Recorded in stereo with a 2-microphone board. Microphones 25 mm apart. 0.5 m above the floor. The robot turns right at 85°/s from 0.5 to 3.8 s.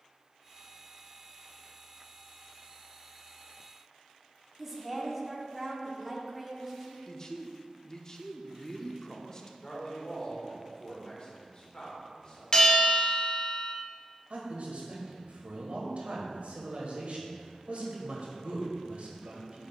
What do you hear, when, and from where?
4.6 s a woman speaking: 15° right (ahead or behind), 1.1 m
7.1 s a man speaking: 25° left (ahead or behind), 0.7 m
9.6 s a man speaking: 40° left (ahead or behind), 1.7 m
12.5 s a bell: 25° left (ahead or behind), 0.8 m
14.3 s a man speaking: 70° right (ahead or behind), 1.8 m